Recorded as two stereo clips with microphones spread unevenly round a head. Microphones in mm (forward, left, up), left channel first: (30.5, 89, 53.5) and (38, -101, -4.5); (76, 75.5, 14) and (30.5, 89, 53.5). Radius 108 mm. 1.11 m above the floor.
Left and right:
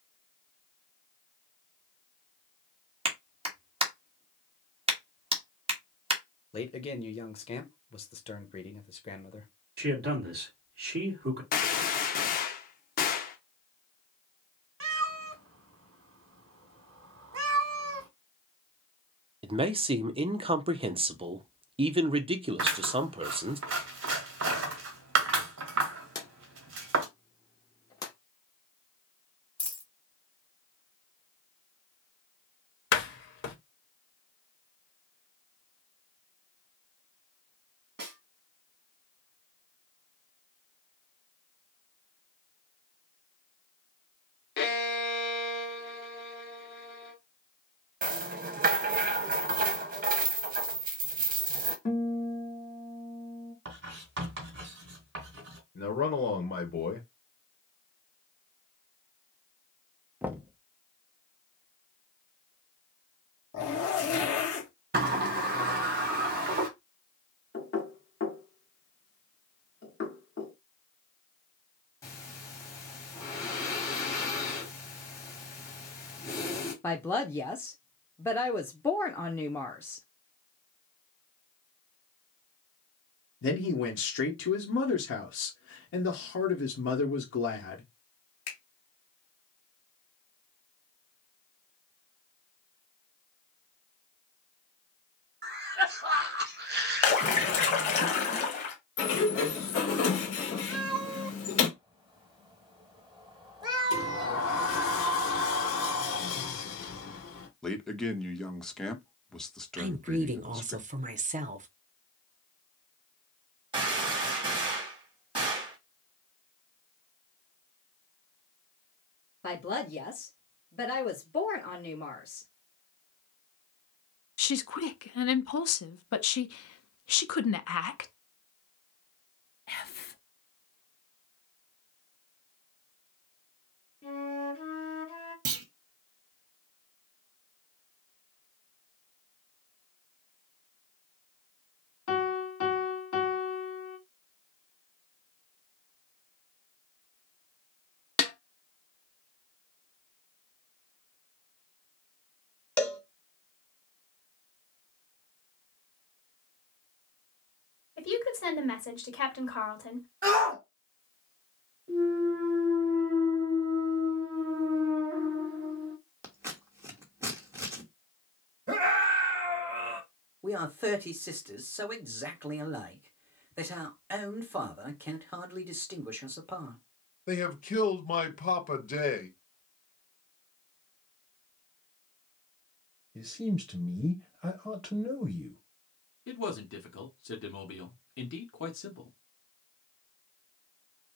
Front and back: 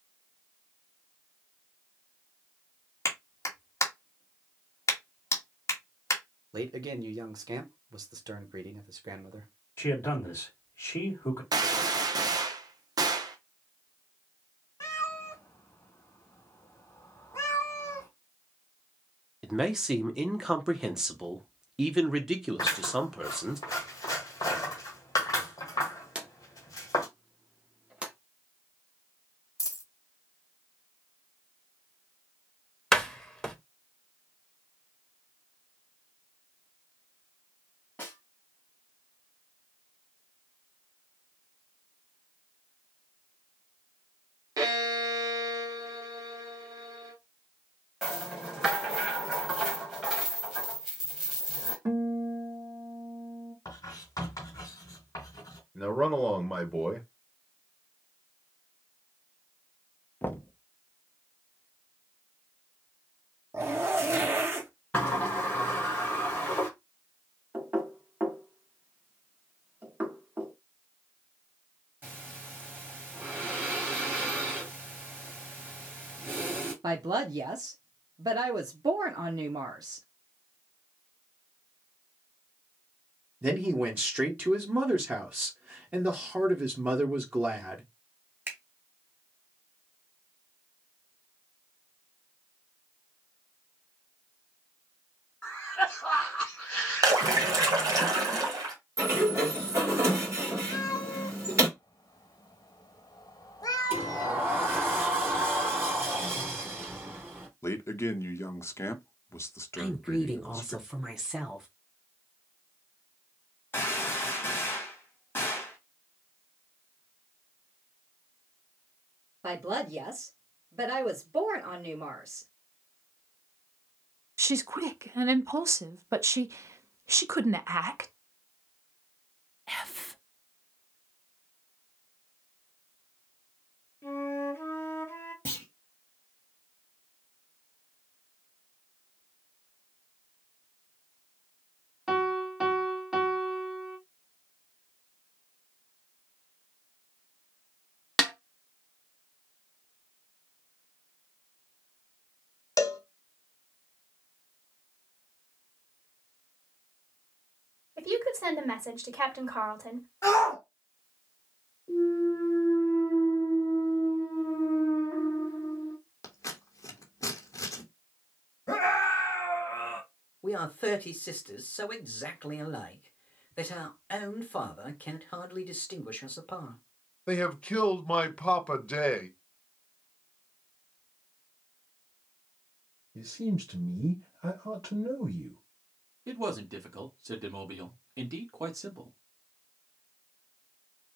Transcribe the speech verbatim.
Late again, you young scamp, was the stern greeting of his grandmother. She had done this. She who could... It may seem incomprehensible, even ridiculous to some persons, Now run along, my boy. By blood, yes, but I was born on New Mars. Then he went straight to his mother's house, and the heart of his mother was glad. Late again, you young scamp, was the stern I'm greeting also for myself. By blood, yes, but I was born on New Mars. She's quick and impulsive, but she she couldn't act. F. If you could send a message to Captain Carlton... Oh! We are thirty sisters so exactly alike that our own father can't hardly distinguish us apart. They have killed my Papa Day. It seems to me I ought to know you. It wasn't difficult, said de Mobile. Indeed, quite simple.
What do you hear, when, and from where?
3.0 s a clap: 25° right, 1.3 m
6.5 s a man speaking: 160° left, 0.8 m
9.8 s a man speaking: 55° right, 2.5 m
11.5 s a gunshot: 145° left, 0.7 m
14.8 s a cat meowing: 110° right, 1.0 m
19.4 s a man speaking: 70° right, 0.6 m
22.6 s scissors: 60° right, 1.4 m
26.1 s a drawer: 150° left, 0.6 m
29.6 s a dropped coin: 15° left, 1.2 m
32.9 s a door slam: 70° left, 1.1 m
38.0 s a snare drum: 65° right, 1.8 m
44.6 s a violin: 140° left, 1.0 m
48.0 s a rattle: 85° right, 1.0 m
51.9 s a guitar: 150° left, 1.6 m
53.6 s writing: 55° right, 2.5 m
55.8 s a man speaking: 50° left, 1.1 m
60.2 s knocking: 15° right, 0.7 m
63.5 s a zipper: 115° left, 1.4 m
64.9 s a sliding door: 60° right, 1.5 m
67.5 s knocking: 130° left, 1.2 m
72.0 s breathing: 160° left, 1.1 m
76.8 s a woman speaking: 170° right, 0.5 m
83.4 s a man speaking: 85° left, 1.1 m
88.5 s a finger snap: 110° left, 2 m
95.4 s a cough: 70° right, 1.6 m
97.0 s a splash: 155° left, 1.1 m
99.0 s a sliding door: 120° left, 1.9 m
100.7 s a cat meowing: 10° right, 1.5 m
103.9 s a sliding door: 120° left, 1.6 m
107.6 s a man speaking: 5° left, 0.9 m
109.8 s a woman speaking: 80° right, 0.7 m
113.7 s a gunshot: 30° right, 2.5 m
119.4 s a woman speaking: 140° left, 1.5 m
124.4 s a woman speaking: 120° left, 0.6 m
129.7 s whispering: 50° left, 0.7 m
134.0 s a flute: 45° left, 1.1 m
135.4 s a clunk: 90° right, 0.8 m
142.1 s a piano: 95° left, 1.8 m
148.2 s a snare drum: 120° left, 0.8 m
152.8 s a cowbell: 20° left, 1.2 m
158.0 s a woman speaking: 135° left, 1.9 m
160.2 s a shout: 40° right, 2.5 m
161.9 s a clunk: 45° right, 2 m
166.2 s scissors: 10° right, 1.1 m
168.7 s a scream: 40° right, 3 m
170.4 s a man speaking: 20° right, 1.4 m
177.3 s a man speaking: 40° left, 1.0 m
183.2 s a man speaking: 150° right, 0.8 m
186.3 s a man speaking: 125° left, 1.1 m